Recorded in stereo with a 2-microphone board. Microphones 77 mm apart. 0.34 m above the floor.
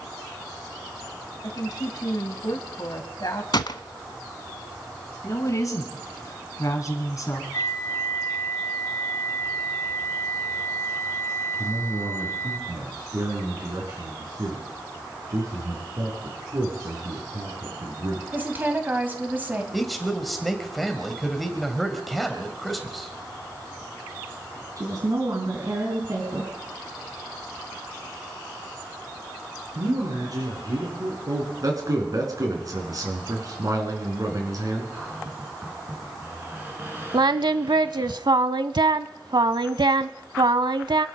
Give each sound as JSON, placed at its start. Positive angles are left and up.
{"t": 1.4, "sound": "a woman speaking", "side_deg": 55, "distance_m": 2.5}
{"t": 3.5, "sound": "a gunshot", "side_deg": 65, "distance_m": 0.7}
{"t": 5.2, "sound": "a woman speaking", "side_deg": 45, "distance_m": 3.0}
{"t": 7.5, "sound": "a flute", "side_deg": 45, "distance_m": 2.5}
{"t": 11.6, "sound": "a man speaking", "side_deg": -55, "distance_m": 6.0}
{"t": 18.3, "sound": "a woman speaking", "side_deg": -25, "distance_m": 2.5}
{"t": 19.7, "sound": "a man speaking", "side_deg": 0, "distance_m": 2.0}
{"t": 24.8, "sound": "a woman speaking", "side_deg": -50, "distance_m": 3.5}
{"t": 29.8, "sound": "a man speaking", "side_deg": -70, "distance_m": 8.5}
{"t": 31.6, "sound": "a man speaking", "side_deg": -50, "distance_m": 4.5}
{"t": 34.9, "sound": "a cupboard door", "side_deg": -25, "distance_m": 5.0}
{"t": 37.1, "sound": "singing", "side_deg": -70, "distance_m": 0.6}